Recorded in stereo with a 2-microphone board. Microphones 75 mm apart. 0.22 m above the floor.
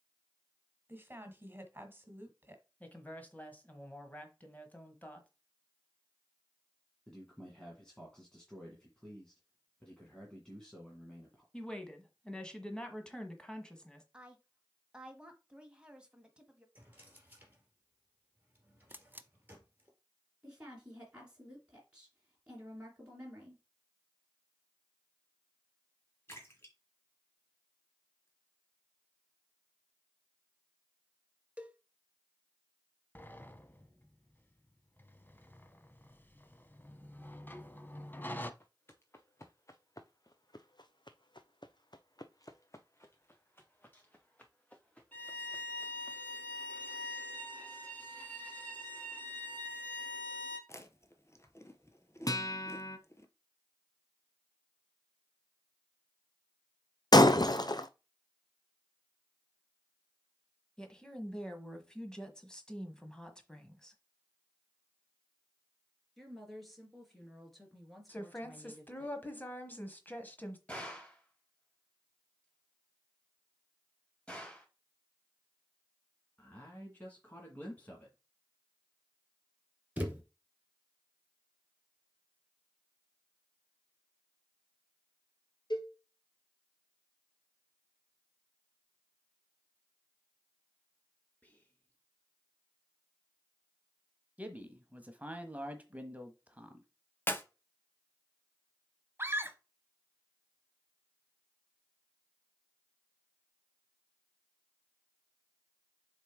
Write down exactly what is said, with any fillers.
They found he had absolute pip. They conversed less and were more wrapped in their own thoughts. The Duke might have his foxes destroyed if he pleased, but he could hardly do so and remain a... He waited, and as she did not return to consciousness... I... I want three hairs from the tip of your... They found he had absolute pitch and a remarkable memory. Yet here and there were a few jets of steam from hot springs. Dear mother's simple funeral took me once more. Sir Francis threw up his arms and stretched him. I just caught a glimpse of it. Gibby was a fine, large, brindled Tom.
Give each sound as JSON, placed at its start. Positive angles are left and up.
{"t": 0.9, "sound": "a woman speaking", "side_deg": -25, "distance_m": 1.6}
{"t": 2.8, "sound": "a man speaking", "side_deg": 20, "distance_m": 1.6}
{"t": 7.1, "sound": "a man speaking", "side_deg": 10, "distance_m": 1.9}
{"t": 11.5, "sound": "a woman speaking", "side_deg": 10, "distance_m": 1.3}
{"t": 14.1, "sound": "a woman speaking", "side_deg": -10, "distance_m": 1.4}
{"t": 16.8, "sound": "a drawer", "side_deg": -25, "distance_m": 2.5}
{"t": 18.9, "sound": "a camera shutter", "side_deg": -25, "distance_m": 0.5}
{"t": 20.4, "sound": "a woman speaking", "side_deg": -15, "distance_m": 2.5}
{"t": 26.3, "sound": "a splash", "side_deg": 30, "distance_m": 3.0}
{"t": 31.6, "sound": "a cowbell", "side_deg": -15, "distance_m": 0.6}
{"t": 33.1, "sound": "a sliding door", "side_deg": 25, "distance_m": 0.7}
{"t": 38.6, "sound": "footsteps", "side_deg": 30, "distance_m": 1.7}
{"t": 45.1, "sound": "a violin", "side_deg": 25, "distance_m": 3.0}
{"t": 50.7, "sound": "chewing", "side_deg": 35, "distance_m": 0.9}
{"t": 52.3, "sound": "a guitar", "side_deg": 50, "distance_m": 0.9}
{"t": 57.1, "sound": "breaking glass", "side_deg": 60, "distance_m": 0.6}
{"t": 60.8, "sound": "a woman speaking", "side_deg": 10, "distance_m": 1.4}
{"t": 66.2, "sound": "a woman speaking", "side_deg": 0, "distance_m": 3.0}
{"t": 68.1, "sound": "a woman speaking", "side_deg": 25, "distance_m": 1.1}
{"t": 70.7, "sound": "a gunshot", "side_deg": 10, "distance_m": 4.5}
{"t": 76.4, "sound": "a man speaking", "side_deg": 25, "distance_m": 1.9}
{"t": 80.0, "sound": "a thud", "side_deg": -20, "distance_m": 1.3}
{"t": 85.7, "sound": "a cowbell", "side_deg": 75, "distance_m": 1.8}
{"t": 91.4, "sound": "whispering", "side_deg": 20, "distance_m": 2.0}
{"t": 94.4, "sound": "a man speaking", "side_deg": -20, "distance_m": 1.0}
{"t": 97.3, "sound": "a clap", "side_deg": 30, "distance_m": 0.9}
{"t": 99.2, "sound": "a scream", "side_deg": -30, "distance_m": 1.1}